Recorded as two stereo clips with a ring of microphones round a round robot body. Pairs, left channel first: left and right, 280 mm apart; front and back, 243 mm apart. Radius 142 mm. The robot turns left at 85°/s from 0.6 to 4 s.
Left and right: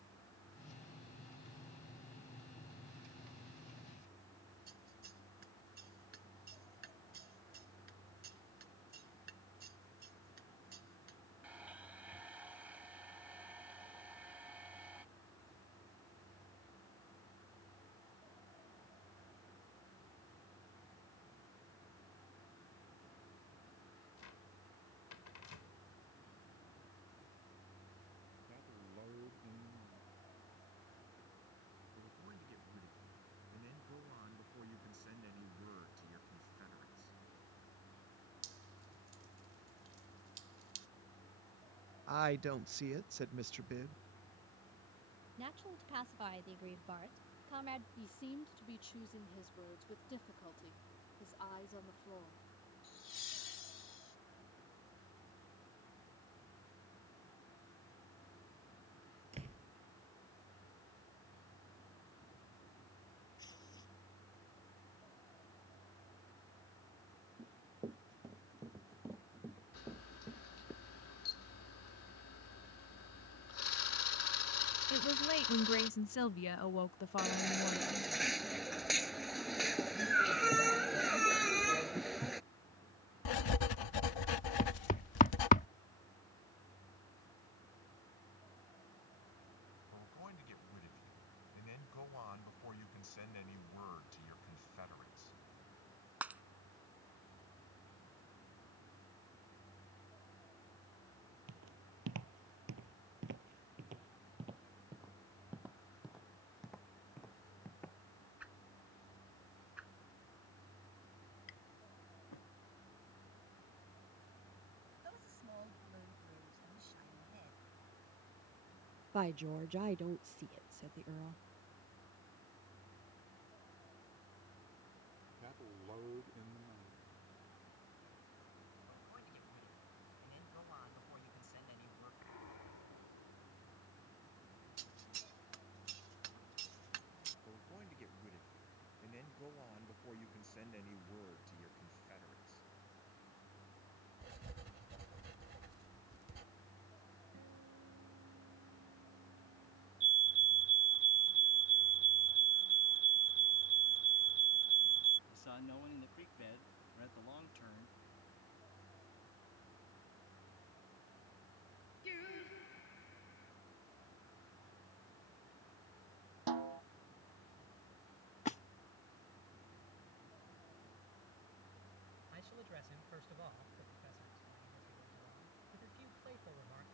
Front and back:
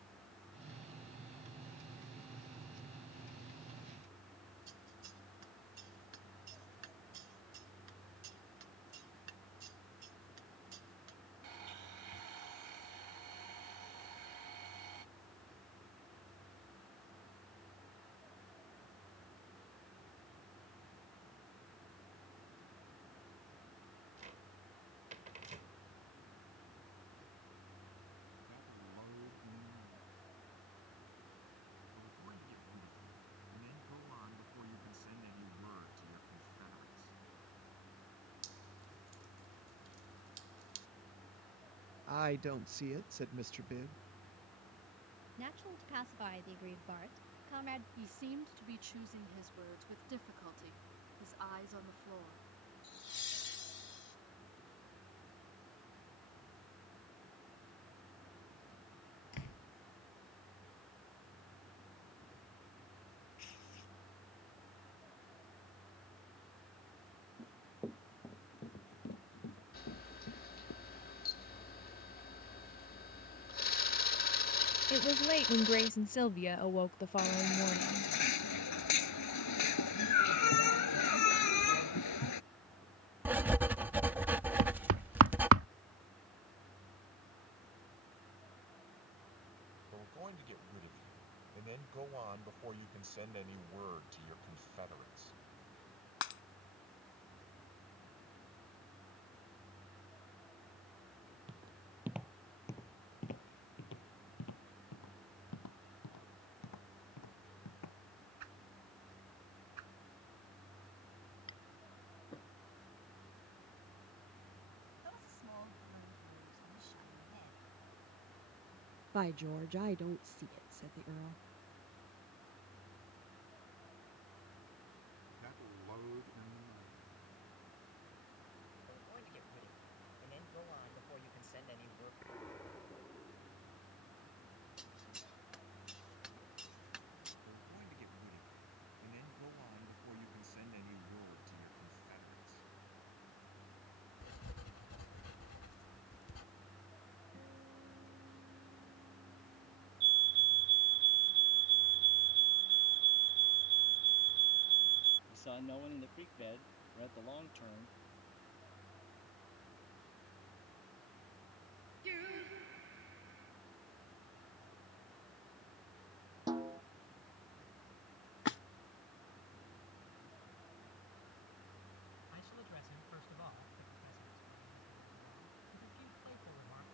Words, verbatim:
I don't see it, said Mister Bib. Natural to pacify the aggrieved Bart, Comrade... He seemed to be choosing his words with difficulty, his eyes on the floor. It was late when Grace and Sylvia awoke the following morning. We're going to get rid of you, and then go on before you can send any word to your Confederates. By George, I don't see it, said the Earl. That'll load in the... We're going to get rid of you, and then go on before you can send any word. We're going to get rid of you, and then go on before you can send any word to your Confederates. Saw no one in the creek bed or at the long turn. I shall address him first of all, the professor explained as he went along, with a few playful remarks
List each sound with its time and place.
4.7 s scissors: 150° right
11.4 s a blender: 175° right
24.2 s a cupboard door: 120° left
28.5 s a man speaking: 150° right
31.9 s a man speaking: 145° right
38.4 s dripping: 135° right
42.1 s a woman speaking: 135° right
45.4 s a woman speaking: 145° right
48.0 s a woman speaking: 165° left
52.8 s laughter: 40° left
59.3 s a door slam: 20° right
63.4 s tearing paper: 15° left
67.4 s running footsteps: 145° right; by 70.7 s 5° right
69.7 s a camera shutter: 50° left
74.9 s a woman speaking: 55° left
77.2 s a baby crying: straight ahead
83.2 s writing: 95° left
84.6 s knocking: 155° left
89.9 s a man speaking: 115° left
96.2 s breaking glass: 5° right
101.5 s footsteps: 110° right; by 108.0 s 5° left
108.4 s a whoosh: 175° right
111.5 s tapping: 70° left
115.0 s a woman speaking: 150° right
119.1 s a woman speaking: 145° right
125.4 s a man speaking: 160° right
128.9 s a man speaking: 55° left
132.2 s an explosion: 80° left
134.8 s scissors: 95° right
137.4 s a man speaking: straight behind
144.2 s writing: 35° right
147.3 s a guitar: 120° right
150.0 s a fire alarm: 150° right
155.3 s a man speaking: 65° left
162.0 s singing: 140° left
166.5 s a snare drum: 100° right
168.4 s a splash: 30° left
172.3 s a man speaking: 35° right